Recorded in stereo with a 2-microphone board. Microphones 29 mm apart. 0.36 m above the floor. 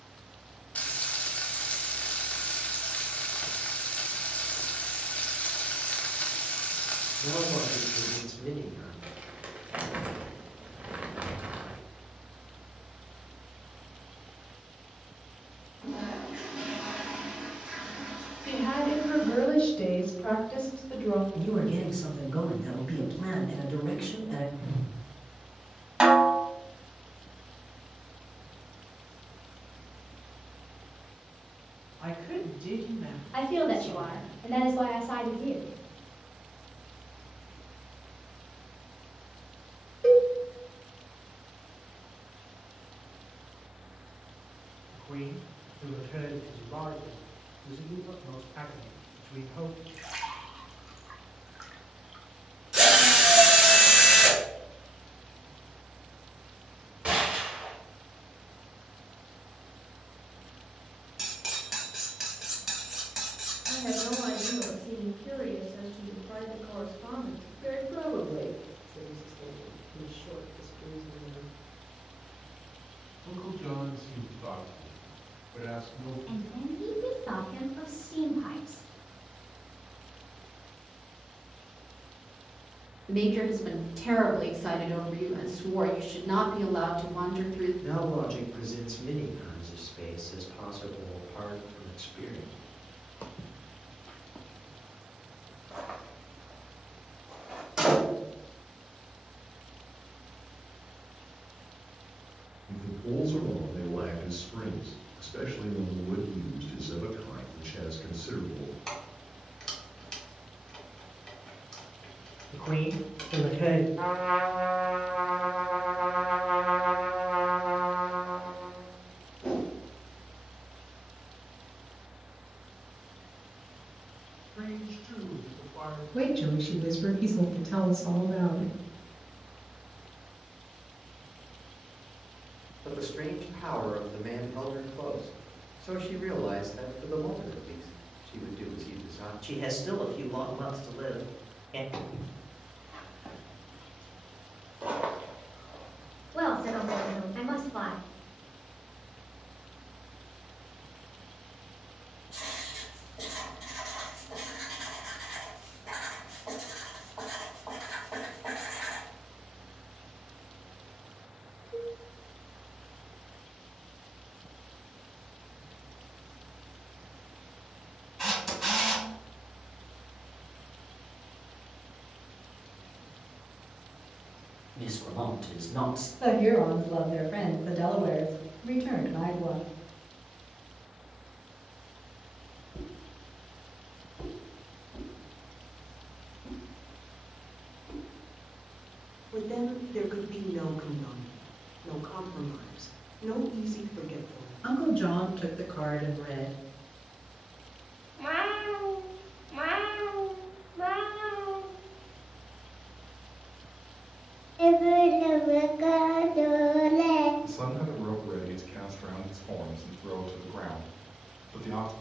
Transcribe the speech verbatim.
Now what is Putin's meaning now? She had in her girlish days practiced the drum. You are getting something going. That'll be a plan and a direction and a... I couldn't do you now. I feel that you are, and that is why I side with you. The Queen, who had heard of his arrival, was in the utmost agony between hope. I had no idea of seeming curious as to your private correspondence. Very probably, said Missus Stanton in a short, displeased manner. Uncle John seemed thoughtful, but asked no... And then he bethought him of steam pipes. The Major has been terribly excited over you and swore you should not be allowed to wander through... Now logic presents many kinds of space as possible apart from experience. If the poles are long, they will act as springs, especially when the wood used is of a kind which has considerable... The Queen, who had heard... Strange, too, that the fire... Wait, Joey, she whispered. He's going to tell us all about it. But the strange power of the man held her close, so she realized that, for the moment at least, she would do as he desired. She has still a few long months to live, and... Well, said Uncle John, I must fly. Miss Grammont is not... The Hurons love their friends, the Delawares, returned Magua. For them, there could be no condone, no compromise, no easy forgetfulness. Uncle John took the card and read, Meow, meow, meow. The son had a rope ready to cast round his horns and throw to the ground, but the ox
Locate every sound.
0.8 s frying: 60° left (ahead or behind), 0.6 m
7.2 s a man speaking: 20° left (ahead or behind), 0.8 m
9.0 s crumpling: 55° right (ahead or behind), 0.6 m
15.8 s a toilet flushing: 30° right (ahead or behind), 1.3 m
18.4 s a woman speaking: 40° left (ahead or behind), 1.0 m
21.3 s a man speaking: 15° left (ahead or behind), 1.5 m
24.5 s a whoosh: 25° right (ahead or behind), 1.5 m
26.0 s a snare drum: 35° right (ahead or behind), 0.6 m
32.0 s a woman speaking: 45° right (ahead or behind), 1.3 m
33.3 s a woman speaking: 35° left (ahead or behind), 1.2 m
40.0 s a cowbell: 10° left (ahead or behind), 0.9 m
44.9 s a man speaking: 15° right (ahead or behind), 1.1 m
49.9 s a splash: 15° right (ahead or behind), 0.6 m
52.7 s a drill: 20° right (ahead or behind), 1.1 m
57.0 s a gunshot: 45° right (ahead or behind), 1.6 m
61.2 s cutlery clinking: 10° right (ahead or behind), 0.8 m
63.6 s a woman speaking: centre (ahead or behind), 1.2 m
67.6 s a woman speaking: 5° left (ahead or behind), 1.8 m
73.2 s a man speaking: centre (ahead or behind), 2.0 m
76.3 s a woman speaking: 10° left (ahead or behind), 0.9 m
83.1 s a woman speaking: 5° right (ahead or behind), 1.0 m
87.8 s a man speaking: 20° left (ahead or behind), 1.6 m
93.2 s footsteps: 60° left (ahead or behind), 0.8 m; by 97.7 s 30° right (ahead or behind), 2 m
97.8 s a door slam: 25° right (ahead or behind), 1.0 m
102.7 s a man speaking: centre (ahead or behind), 1.2 m
108.9 s keys jangling: 15° left (ahead or behind), 1.2 m
112.5 s a man speaking: 30° left (ahead or behind), 0.9 m
114.0 s a trumpet: 30° right (ahead or behind), 0.9 m
119.4 s a whoosh: 35° left (ahead or behind), 1.4 m
124.5 s a man speaking: centre (ahead or behind), 1.5 m
126.1 s a woman speaking: centre (ahead or behind), 2 m
132.8 s a man speaking: 5° right (ahead or behind), 0.9 m
139.4 s a man speaking: centre (ahead or behind), 0.9 m
141.9 s footsteps: 30° right (ahead or behind), 2.0 m; by 147.2 s 15° right (ahead or behind), 1.4 m
146.3 s a woman speaking: 20° left (ahead or behind), 1.6 m
152.3 s writing: 15° right (ahead or behind), 1.9 m
161.7 s a cowbell: 50° left (ahead or behind), 1.1 m
168.2 s a camera shutter: centre (ahead or behind), 1.9 m
174.8 s a man speaking: 25° left (ahead or behind), 1.0 m
176.2 s a woman speaking: 25° left (ahead or behind), 1.1 m
182.7 s a whoosh: 45° right (ahead or behind), 1.1 m
189.3 s a woman speaking: 20° left (ahead or behind), 0.8 m
194.6 s a woman speaking: 40° left (ahead or behind), 1.6 m
198.2 s a cat meowing: 5° right (ahead or behind), 0.6 m
204.6 s singing: 15° left (ahead or behind), 0.6 m
207.4 s a man speaking: 5° right (ahead or behind), 0.9 m